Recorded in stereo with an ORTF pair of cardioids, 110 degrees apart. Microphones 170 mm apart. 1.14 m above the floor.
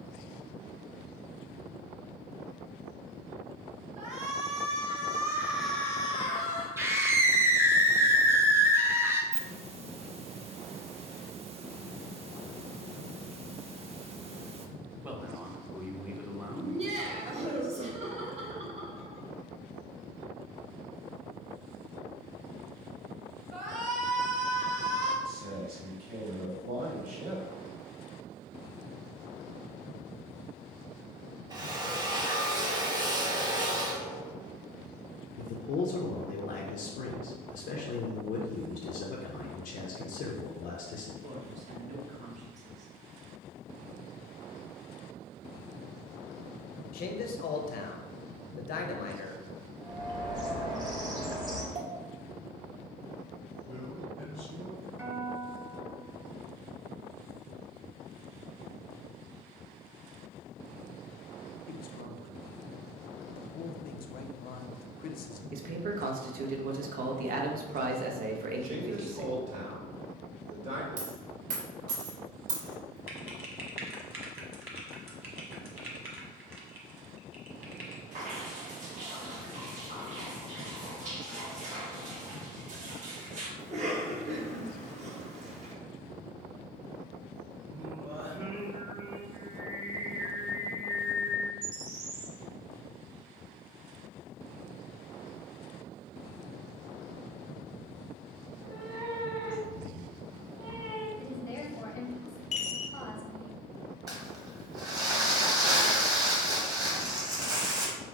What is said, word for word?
Poles are low, they will act as springs, especially when the wood used is of a kind which has considerable elasticity. Genghis Old Town, the dynamiter. His paper constituted what is called the Adams Prize Essay for eighteen fifty-six. Old Town, the dynamite.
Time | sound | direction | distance
4.0 | a shout | 45° right | 2.0 m
6.8 | a scream | 15° right | 0.9 m
9.3 | a hiss | 40° right | 0.5 m
15.0 | a man speaking | 10° right | 0.8 m
16.6 | laughter | 40° right | 1.2 m
23.5 | a shout | 45° right | 1.7 m
25.2 | a man speaking | 60° right | 2.0 m
31.5 | a drill | 25° right | 0.9 m
35.4 | a man speaking | 65° left | 0.7 m
41.2 | a woman speaking | 45° right | 1.4 m
46.9 | a man speaking | 60° left | 0.8 m
49.8 | a bird | 25° right | 1.3 m
51.8 | a pop | 40° right | 1.3 m
53.6 | a man speaking | 5° left | 1.0 m
55.0 | a guitar | 15° right | 1.1 m
61.7 | a man speaking | 65° left | 0.6 m
65.5 | a man speaking | 60° right | 0.9 m
68.6 | a man speaking | 45° right | 1.8 m
71.0 | a dropped coin | 55° right | 1.4 m
73.1 | typing on a keyboard | 10° right | 1.3 m
78.1 | dripping | 50° right | 1.3 m
83.6 | a cough | 40° right | 1.4 m
87.7 | singing | 15° right | 1.0 m
91.6 | a bird | 70° right | 0.8 m
98.5 | a cat meowing | 20° right | 1.6 m
101.2 | a woman speaking | 15° left | 0.9 m
102.5 | a chime | 40° left | 0.5 m
104.1 | crumpling | 20° right | 1.4 m